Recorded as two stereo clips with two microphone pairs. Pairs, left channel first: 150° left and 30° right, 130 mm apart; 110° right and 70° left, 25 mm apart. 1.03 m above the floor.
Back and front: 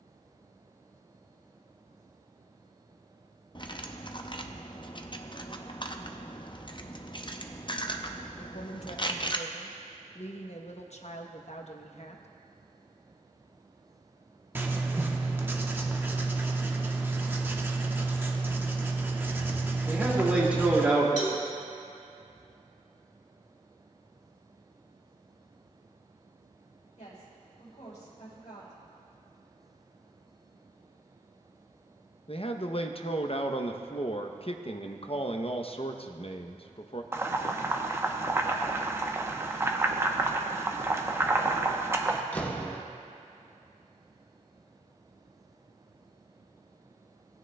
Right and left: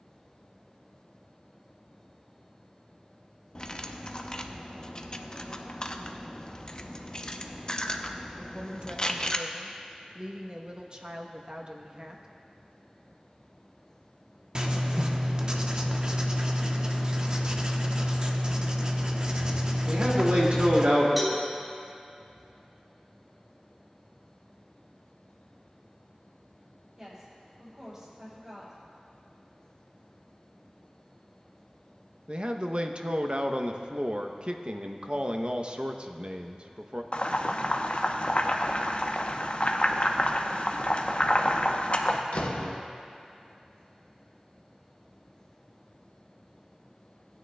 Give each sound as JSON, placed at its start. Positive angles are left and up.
{"t": 3.5, "sound": "cutlery clinking", "azimuth_deg": -165, "distance_m": 0.5}
{"t": 8.4, "sound": "a woman speaking", "azimuth_deg": 120, "distance_m": 0.9}
{"t": 14.6, "sound": "writing", "azimuth_deg": 40, "distance_m": 0.8}
{"t": 19.9, "sound": "a man speaking", "azimuth_deg": 50, "distance_m": 2.0}
{"t": 21.2, "sound": "a cowbell", "azimuth_deg": 150, "distance_m": 2.0}
{"t": 27.0, "sound": "a woman speaking", "azimuth_deg": 120, "distance_m": 3.0}
{"t": 32.3, "sound": "a man speaking", "azimuth_deg": 110, "distance_m": 0.7}
{"t": 37.1, "sound": "boiling", "azimuth_deg": -100, "distance_m": 0.7}
{"t": 42.3, "sound": "a door slam", "azimuth_deg": -135, "distance_m": 0.9}